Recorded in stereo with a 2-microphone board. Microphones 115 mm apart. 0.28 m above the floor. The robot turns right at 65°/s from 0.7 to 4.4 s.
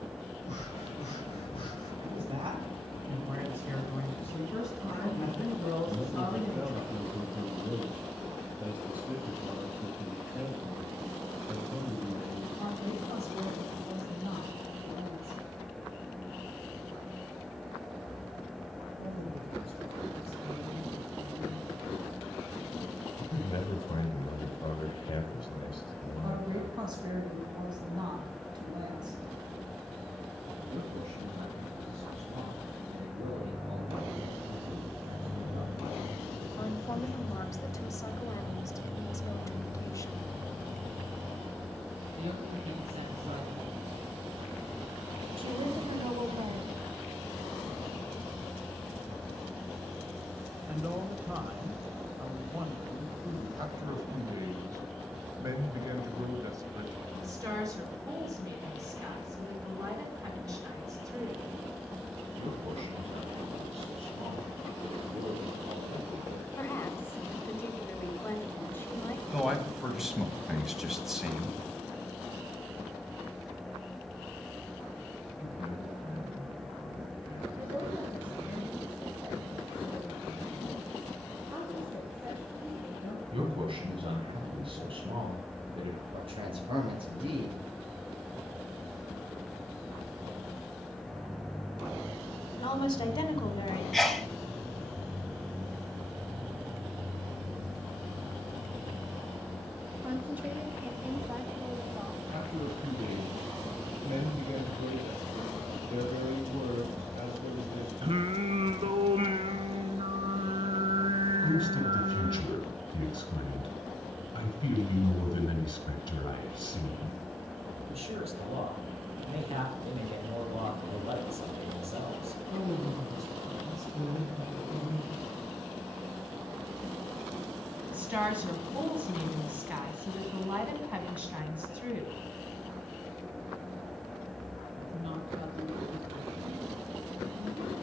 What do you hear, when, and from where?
0.5 s breathing: 70° left, 6.5 m; by 1.9 s 150° left, 6.5 m
2.0 s a man speaking: 125° right, 2.5 m; by 5.3 s 30° left, 2.5 m
4.3 s a woman speaking: 15° right (ahead or behind), 6 m; by 6.9 s 5° right (ahead or behind), 6 m
5.9 s a man speaking: 15° right (ahead or behind), 1.5 m
12.6 s a woman speaking: 60° right (ahead or behind), 8 m
19.0 s a man speaking: 55° right (ahead or behind), 7.5 m
23.2 s a man speaking: 35° left (ahead or behind), 1.3 m
26.2 s a woman speaking: 40° right (ahead or behind), 2.5 m
30.7 s a man speaking: 75° right (ahead or behind), 4.5 m
36.6 s a woman speaking: 30° left (ahead or behind), 1.1 m
42.2 s a man speaking: 70° right (ahead or behind), 3.5 m
45.4 s a woman speaking: 50° right (ahead or behind), 2 m
50.7 s a man speaking: 15° right (ahead or behind), 1.3 m
53.6 s a man speaking: 30° right (ahead or behind), 1.6 m
57.2 s a woman speaking: 30° right (ahead or behind), 4 m
62.4 s a man speaking: 70° right (ahead or behind), 5 m
66.6 s a woman speaking: 20° left (ahead or behind), 1.4 m
69.3 s a man speaking: 5° right (ahead or behind), 2.0 m
75.3 s a man speaking: 20° right (ahead or behind), 7.5 m
77.6 s a woman speaking: 15° right (ahead or behind), 2 m
83.3 s a man speaking: 50° right (ahead or behind), 2 m
86.1 s a man speaking: 50° right (ahead or behind), 5 m
92.6 s a woman speaking: 40° left (ahead or behind), 1.8 m
93.9 s a sneeze: centre (ahead or behind), 0.9 m
100.0 s a woman speaking: 15° right (ahead or behind), 1.5 m
102.3 s a man speaking: 75° right (ahead or behind), 7 m
108.0 s singing: 50° right (ahead or behind), 0.7 m
111.4 s a man speaking: 35° left (ahead or behind), 3 m
117.9 s a man speaking: 60° right (ahead or behind), 4 m
122.5 s a man speaking: 30° right (ahead or behind), 6.5 m
127.9 s a woman speaking: 15° right (ahead or behind), 2 m
134.7 s a woman speaking: 65° right (ahead or behind), 3 m